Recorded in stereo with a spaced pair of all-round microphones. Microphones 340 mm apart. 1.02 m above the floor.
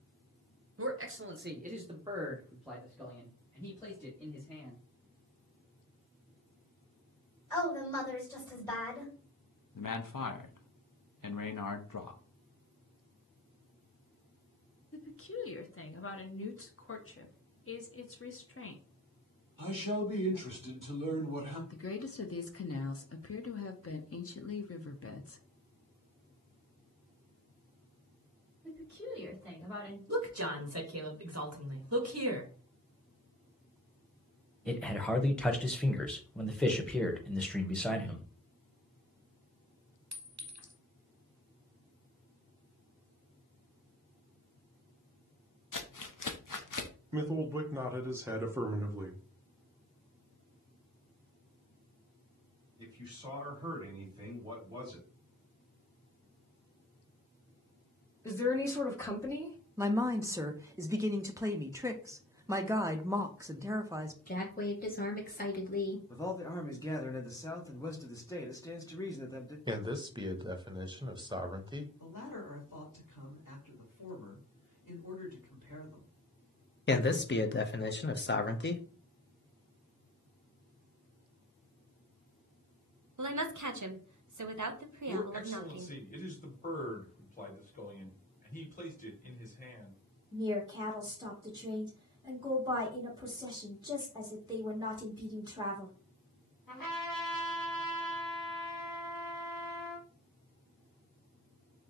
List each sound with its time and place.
0.8 s a man speaking: 40° right (ahead or behind), 0.7 m; by 4.8 s 15° left (ahead or behind), 2.5 m
7.5 s a woman speaking: 10° left (ahead or behind), 3 m
9.8 s a man speaking: 70° left (ahead or behind), 0.7 m
14.9 s a woman speaking: 40° left (ahead or behind), 0.7 m
19.6 s a man speaking: 65° left (ahead or behind), 2 m
21.7 s a woman speaking: 45° left (ahead or behind), 0.5 m
28.6 s a woman speaking: 10° left (ahead or behind), 3 m
30.1 s a woman speaking: 45° right (ahead or behind), 1.0 m
34.7 s a man speaking: 5° left (ahead or behind), 0.7 m
40.1 s a clink: 50° right (ahead or behind), 0.6 m
45.7 s crumpling: 65° left (ahead or behind), 0.6 m
47.1 s a man speaking: 10° right (ahead or behind), 0.7 m
52.8 s a man speaking: 10° right (ahead or behind), 2.5 m
58.2 s a woman speaking: 10° left (ahead or behind), 0.9 m
59.8 s a woman speaking: 10° right (ahead or behind), 0.5 m
64.3 s a woman speaking: 25° left (ahead or behind), 1.0 m
66.1 s a man speaking: 10° left (ahead or behind), 0.8 m
69.7 s a man speaking: 15° right (ahead or behind), 0.5 m
72.0 s a man speaking: 65° left (ahead or behind), 1.3 m
76.9 s a man speaking: 35° left (ahead or behind), 0.5 m
83.2 s a woman speaking: 60° right (ahead or behind), 0.6 m
85.1 s a man speaking: 25° left (ahead or behind), 1.2 m
90.3 s a woman speaking: 10° right (ahead or behind), 1.2 m
96.7 s a trumpet: 80° left, 1.9 m